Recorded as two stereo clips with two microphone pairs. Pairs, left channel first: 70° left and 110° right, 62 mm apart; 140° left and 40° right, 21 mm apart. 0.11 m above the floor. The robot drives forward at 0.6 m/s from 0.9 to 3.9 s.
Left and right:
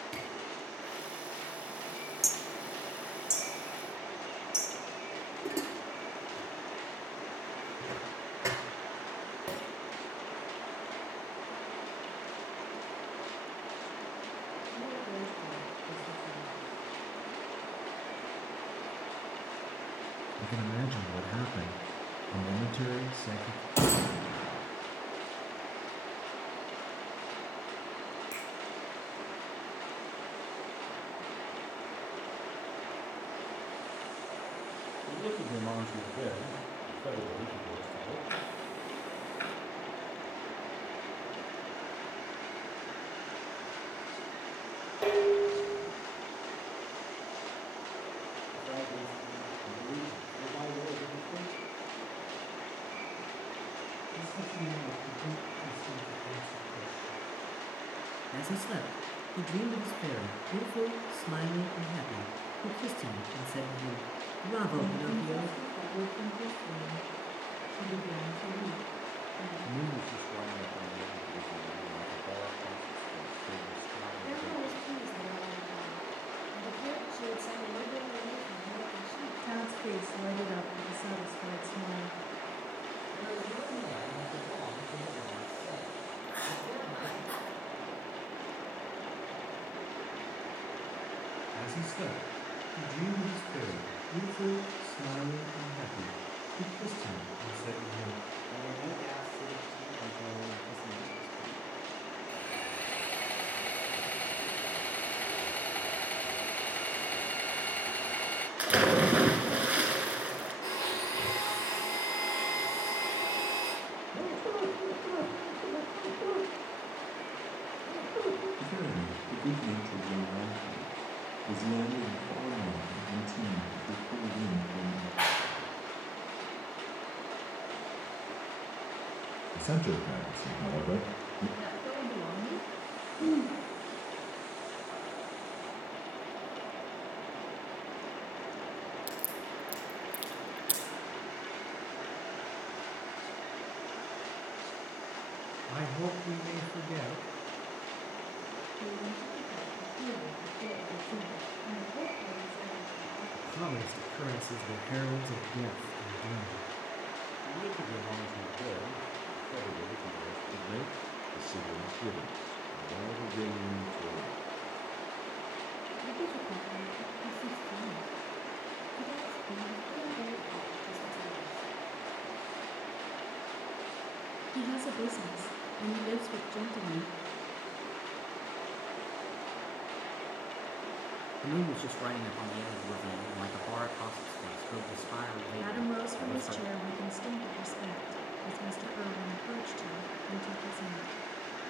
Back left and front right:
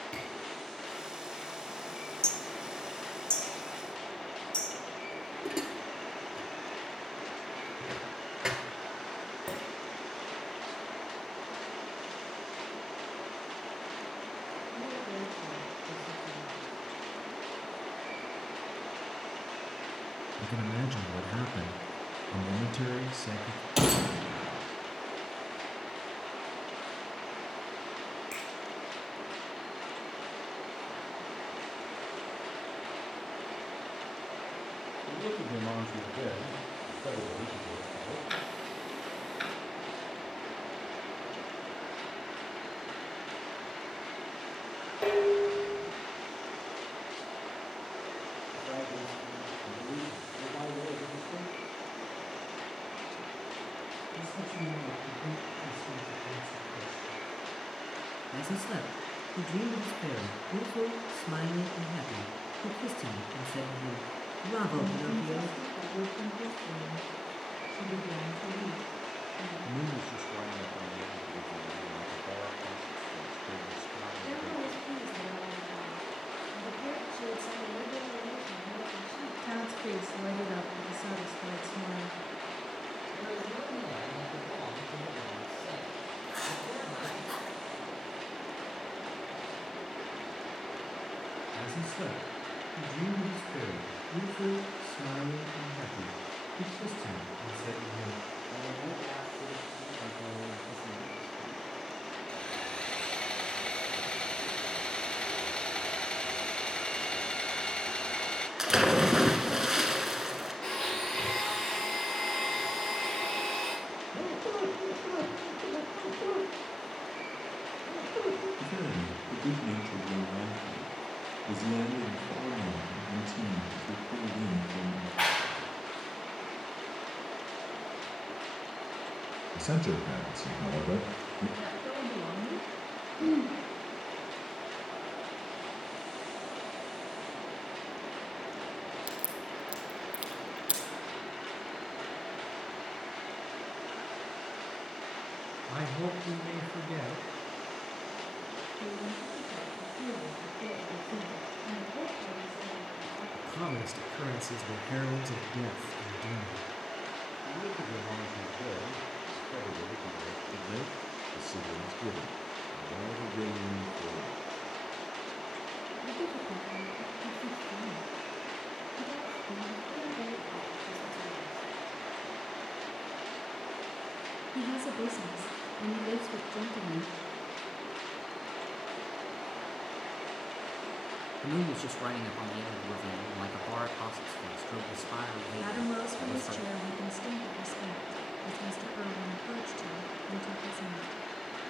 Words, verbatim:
I can imagine what happened. A momentary second. This is your mom's bed. Several days ago. As he slept, he dreamed of his parent, beautiful, smiling, and happy, who kissed him and said to him, "Bravo, Pinocchio." The moon was just lighting up on the edge of the river like a bar across the street, the sky. Everyone was pleased that all went well, and the parrot showed some deliberate relation to what the sheep. Count's face lighted up with a satisfied smile. There was no man that could belong to the woman's set. As he slept, he dreamed of his parent, beautiful, smiling, and happy. He kissed him and said to him, "I will not ask for the tea and go and kiss me." The good natured young Ralphie was landed in far north of routine to pulled in from essential fantasy, however. That don't belong to me. I hope we may forget. Commonest occurrences were heralds of death and doom. The look of your mom's was dead, probably because at length the signal was given, and all the ringing for it. The difficulty is fun. The death being very, very odd for society. He has a business, and he lives with gentlemen. The moon was just riding up on the edge of the ravine, and like a bar across its face drove the spiral vapor. Adam rose from his chair with instinctive respect as Mister Irwin approached him and took his hand.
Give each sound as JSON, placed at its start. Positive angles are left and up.
{"t": 0.1, "sound": "a camera shutter", "azimuth_deg": 150, "distance_m": 3.5}
{"t": 2.2, "sound": "hammering", "azimuth_deg": 160, "distance_m": 0.6}
{"t": 5.1, "sound": "dishes clattering", "azimuth_deg": -95, "distance_m": 1.4}
{"t": 9.5, "sound": "a clink", "azimuth_deg": 55, "distance_m": 3.5}
{"t": 14.8, "sound": "a woman speaking", "azimuth_deg": 110, "distance_m": 2.5}
{"t": 20.4, "sound": "a man speaking", "azimuth_deg": 35, "distance_m": 1.3}
{"t": 23.8, "sound": "a gunshot", "azimuth_deg": 30, "distance_m": 1.2}
{"t": 28.3, "sound": "a finger snap", "azimuth_deg": 75, "distance_m": 5.5}
{"t": 35.1, "sound": "a man speaking", "azimuth_deg": 165, "distance_m": 2.5}
{"t": 38.3, "sound": "ticking", "azimuth_deg": 55, "distance_m": 1.5}
{"t": 45.0, "sound": "dishes clattering", "azimuth_deg": 160, "distance_m": 3.0}
{"t": 48.5, "sound": "a man speaking", "azimuth_deg": 135, "distance_m": 4.5}
{"t": 54.1, "sound": "a man speaking", "azimuth_deg": 135, "distance_m": 6.5}
{"t": 58.3, "sound": "a man speaking", "azimuth_deg": 145, "distance_m": 1.2}
{"t": 64.8, "sound": "a woman speaking", "azimuth_deg": -175, "distance_m": 4.5}
{"t": 69.7, "sound": "a man speaking", "azimuth_deg": -65, "distance_m": 1.5}
{"t": 74.2, "sound": "a woman speaking", "azimuth_deg": 145, "distance_m": 2.5}
{"t": 79.4, "sound": "a woman speaking", "azimuth_deg": -80, "distance_m": 1.7}
{"t": 83.1, "sound": "a man speaking", "azimuth_deg": -160, "distance_m": 6.0}
{"t": 86.2, "sound": "writing", "azimuth_deg": 70, "distance_m": 1.8}
{"t": 91.5, "sound": "a man speaking", "azimuth_deg": 145, "distance_m": 2.5}
{"t": 98.5, "sound": "a man speaking", "azimuth_deg": 165, "distance_m": 2.5}
{"t": 102.3, "sound": "sawing", "azimuth_deg": 125, "distance_m": 0.6}
{"t": 108.6, "sound": "a splash", "azimuth_deg": -80, "distance_m": 1.4}
{"t": 110.6, "sound": "a blender", "azimuth_deg": 95, "distance_m": 5.0}
{"t": 114.1, "sound": "a squeak", "azimuth_deg": -165, "distance_m": 2.5}
{"t": 118.6, "sound": "a man speaking", "azimuth_deg": -135, "distance_m": 2.0}
{"t": 125.2, "sound": "a clap", "azimuth_deg": 135, "distance_m": 8.0}
{"t": 129.6, "sound": "a man speaking", "azimuth_deg": 20, "distance_m": 1.7}
{"t": 131.6, "sound": "a woman speaking", "azimuth_deg": 0, "distance_m": 1.7}
{"t": 133.2, "sound": "throat clearing", "azimuth_deg": 45, "distance_m": 2.5}
{"t": 139.1, "sound": "a crack", "azimuth_deg": -45, "distance_m": 1.3}
{"t": 145.7, "sound": "a man speaking", "azimuth_deg": -65, "distance_m": 1.4}
{"t": 148.8, "sound": "a woman speaking", "azimuth_deg": 100, "distance_m": 2.5}
{"t": 153.3, "sound": "a man speaking", "azimuth_deg": 40, "distance_m": 1.3}
{"t": 157.4, "sound": "a man speaking", "azimuth_deg": 145, "distance_m": 1.9}
{"t": 160.5, "sound": "a man speaking", "azimuth_deg": -65, "distance_m": 1.2}
{"t": 166.0, "sound": "a woman speaking", "azimuth_deg": -10, "distance_m": 1.7}
{"t": 169.9, "sound": "a woman speaking", "azimuth_deg": 100, "distance_m": 2.5}
{"t": 174.6, "sound": "a woman speaking", "azimuth_deg": -15, "distance_m": 1.6}
{"t": 181.4, "sound": "a man speaking", "azimuth_deg": 80, "distance_m": 1.1}
{"t": 185.6, "sound": "a woman speaking", "azimuth_deg": 180, "distance_m": 1.1}